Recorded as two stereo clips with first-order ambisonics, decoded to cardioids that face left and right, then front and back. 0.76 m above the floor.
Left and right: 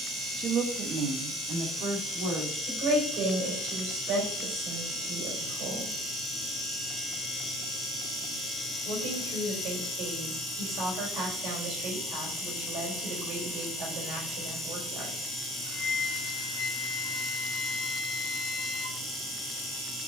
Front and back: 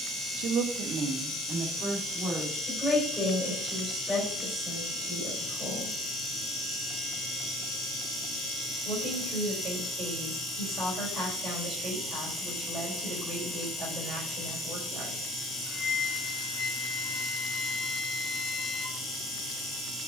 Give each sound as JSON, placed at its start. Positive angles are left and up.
{"t": 0.4, "sound": "a woman speaking", "azimuth_deg": -155, "distance_m": 0.6}
{"t": 2.7, "sound": "a woman speaking", "azimuth_deg": -80, "distance_m": 3.0}
{"t": 8.8, "sound": "a woman speaking", "azimuth_deg": -120, "distance_m": 3.5}
{"t": 15.7, "sound": "a flute", "azimuth_deg": 60, "distance_m": 0.6}